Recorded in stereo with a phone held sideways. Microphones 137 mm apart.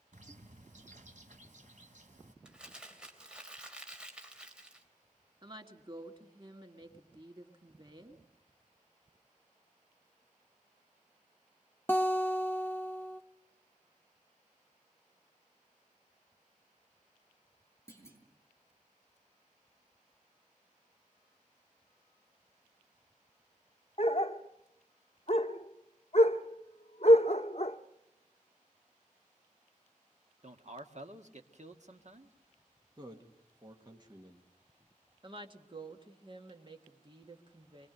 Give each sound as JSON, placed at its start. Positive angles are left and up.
{"t": 0.1, "sound": "a bird", "side_deg": -65, "distance_m": 1.6}
{"t": 2.5, "sound": "crumpling", "side_deg": -5, "distance_m": 3.0}
{"t": 5.4, "sound": "a woman speaking", "side_deg": -35, "distance_m": 2.5}
{"t": 11.9, "sound": "a guitar", "side_deg": 15, "distance_m": 0.9}
{"t": 17.9, "sound": "a clunk", "side_deg": 20, "distance_m": 6.0}
{"t": 24.0, "sound": "a dog barking", "side_deg": 50, "distance_m": 1.0}
{"t": 30.4, "sound": "a man speaking", "side_deg": -55, "distance_m": 1.5}
{"t": 33.0, "sound": "a man speaking", "side_deg": -30, "distance_m": 1.7}
{"t": 35.2, "sound": "a woman speaking", "side_deg": -35, "distance_m": 2.0}